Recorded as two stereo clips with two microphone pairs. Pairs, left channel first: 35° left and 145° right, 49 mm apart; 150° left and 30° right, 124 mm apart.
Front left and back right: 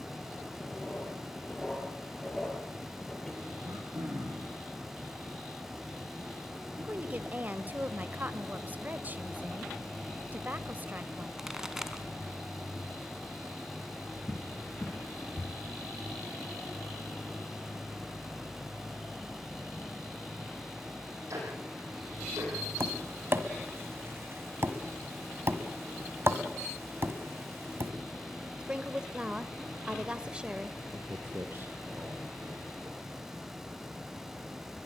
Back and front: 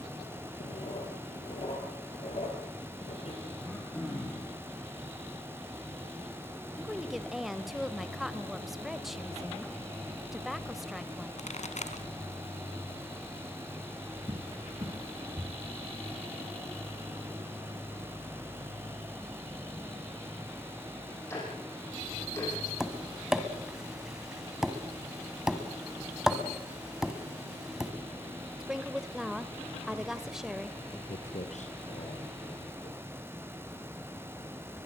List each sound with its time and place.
0.6 s writing: 115° left, 5 m
3.6 s throat clearing: 130° right, 8 m
6.8 s a woman speaking: 115° right, 1.0 m
11.4 s a pop: 135° left, 2 m
14.3 s a cupboard door: 15° left, 4.5 m
21.3 s ticking: 140° right, 10 m
22.8 s tapping: 115° right, 1.8 m
28.6 s a woman speaking: 110° right, 0.9 m
31.1 s footsteps: 170° left, 2.5 m; by 34.5 s 175° left, 5.5 m